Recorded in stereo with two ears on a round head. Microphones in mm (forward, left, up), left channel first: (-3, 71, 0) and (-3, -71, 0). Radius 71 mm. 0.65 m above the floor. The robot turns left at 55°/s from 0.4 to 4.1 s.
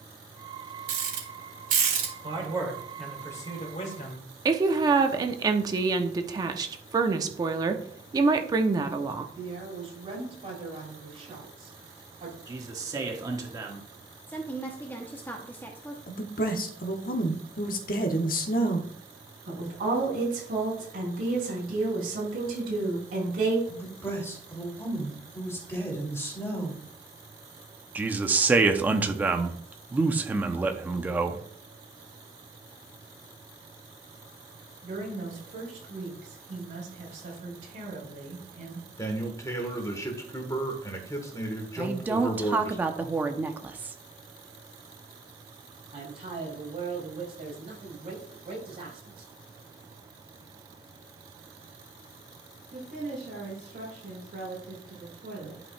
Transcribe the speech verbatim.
Hard work and the pursuit of wisdom. If you have an empty and detached furnace boiler, you might bring that along. The air was rent by their angry shouts. But Jesus saith unto them, something must be done to stop this exploit. Of the breast of a woman who was dead in the snow. But with all its faults, Anthea's idea was something to do, and they... Of the breast of a woman who was dead in the snow. Jesus saith unto them, loose him and let him go. During those first weeks, he must have suffered terribly, and... Daniel Taylor, the ship's cooper, and a kid's native jumped overboard. Don't talk about the horrid necklace. I am tired of a world in which there is nothing great but great disasters. To finish our instructions relative to the toilet,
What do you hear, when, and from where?
0.9 s a rattle: 70° right (ahead or behind), 3 m; by 2.1 s 30° right (ahead or behind), 3 m
2.2 s a man speaking: 140° right, 2 m; by 4.3 s 115° left, 2 m
4.5 s a woman speaking: 25° right (ahead or behind), 0.8 m
9.3 s a woman speaking: 40° right (ahead or behind), 4.5 m
12.5 s a man speaking: 20° right (ahead or behind), 1.5 m
14.3 s a woman speaking: 15° left (ahead or behind), 0.8 m
16.1 s a man speaking: 60° left (ahead or behind), 1.1 m
19.5 s a woman speaking: 60° right (ahead or behind), 4.5 m
23.7 s a man speaking: 15° left (ahead or behind), 3 m
27.9 s a man speaking: 10° right (ahead or behind), 0.7 m
34.8 s a woman speaking: 50° right (ahead or behind), 4 m
39.0 s a man speaking: 20° left (ahead or behind), 1.5 m
41.8 s a woman speaking: 10° right (ahead or behind), 0.7 m
45.9 s a man speaking: 40° right (ahead or behind), 5.5 m
52.7 s a woman speaking: 55° right (ahead or behind), 4.5 m